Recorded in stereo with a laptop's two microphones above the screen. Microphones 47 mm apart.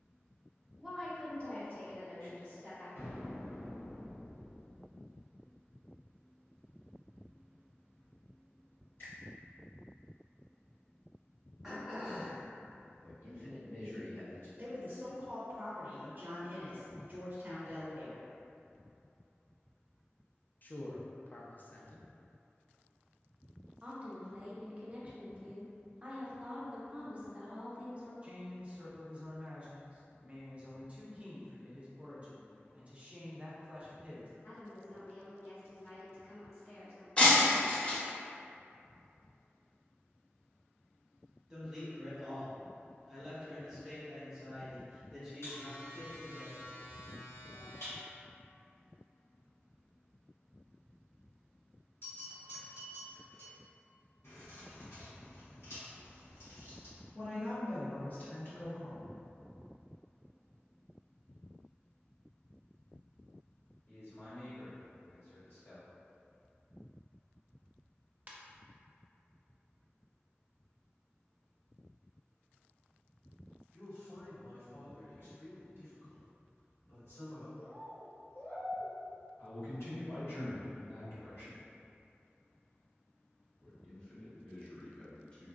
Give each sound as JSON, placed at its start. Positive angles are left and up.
{"t": 0.8, "sound": "a woman speaking", "side_deg": -15, "distance_m": 0.7}
{"t": 3.0, "sound": "an explosion", "side_deg": 75, "distance_m": 1.6}
{"t": 9.0, "sound": "a finger snap", "side_deg": 55, "distance_m": 1.6}
{"t": 11.6, "sound": "throat clearing", "side_deg": -5, "distance_m": 0.7}
{"t": 13.0, "sound": "a man speaking", "side_deg": 60, "distance_m": 1.9}
{"t": 14.6, "sound": "a woman speaking", "side_deg": -45, "distance_m": 0.5}
{"t": 20.6, "sound": "a man speaking", "side_deg": 40, "distance_m": 0.5}
{"t": 23.8, "sound": "a woman speaking", "side_deg": -30, "distance_m": 0.5}
{"t": 28.2, "sound": "a man speaking", "side_deg": -30, "distance_m": 0.6}
{"t": 34.4, "sound": "a woman speaking", "side_deg": 75, "distance_m": 1.4}
{"t": 37.2, "sound": "breaking glass", "side_deg": 25, "distance_m": 0.9}
{"t": 41.5, "sound": "a man speaking", "side_deg": -10, "distance_m": 0.8}
{"t": 45.4, "sound": "a buzzer", "side_deg": 85, "distance_m": 1.5}
{"t": 52.0, "sound": "a bell", "side_deg": 65, "distance_m": 1.9}
{"t": 54.2, "sound": "keys jangling", "side_deg": 80, "distance_m": 1.3}
{"t": 57.1, "sound": "a woman speaking", "side_deg": 45, "distance_m": 0.9}
{"t": 63.9, "sound": "a man speaking", "side_deg": 50, "distance_m": 1.8}
{"t": 68.3, "sound": "a ringtone", "side_deg": -40, "distance_m": 0.5}
{"t": 73.7, "sound": "a man speaking", "side_deg": 80, "distance_m": 1.8}
{"t": 77.6, "sound": "a bird", "side_deg": 65, "distance_m": 1.4}
{"t": 79.4, "sound": "a man speaking", "side_deg": 85, "distance_m": 1.7}
{"t": 83.6, "sound": "a man speaking", "side_deg": 25, "distance_m": 0.7}